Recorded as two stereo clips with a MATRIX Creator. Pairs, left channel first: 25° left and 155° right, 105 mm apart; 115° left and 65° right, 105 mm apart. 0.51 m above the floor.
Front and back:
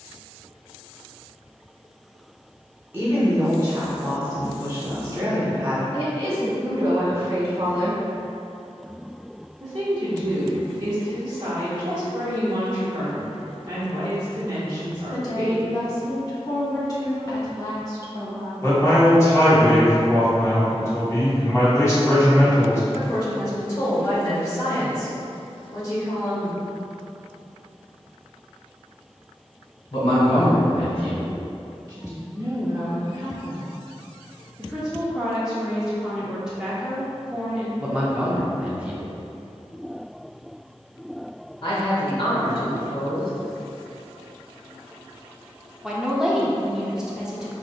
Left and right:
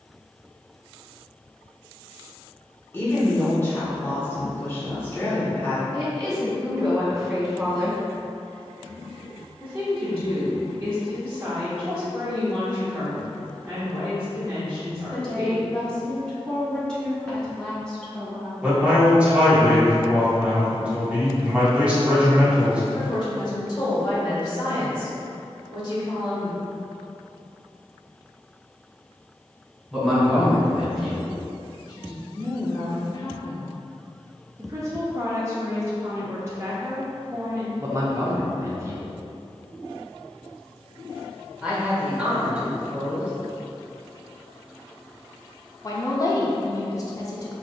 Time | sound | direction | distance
2.9 | a woman speaking | 165° left | 1.2 m
5.9 | a woman speaking | 110° right | 1.6 m
9.6 | a woman speaking | 135° right | 1.1 m
15.1 | a woman speaking | 35° left | 1.4 m
18.6 | a man speaking | straight ahead | 1.3 m
22.9 | a woman speaking | 75° left | 1.5 m
29.9 | a man speaking | 20° left | 1.9 m
31.9 | a woman speaking | 135° left | 0.9 m
34.6 | a woman speaking | 80° right | 0.7 m
37.8 | a man speaking | 90° right | 0.7 m
41.6 | a man speaking | 10° left | 1.6 m
45.8 | a woman speaking | 125° left | 0.7 m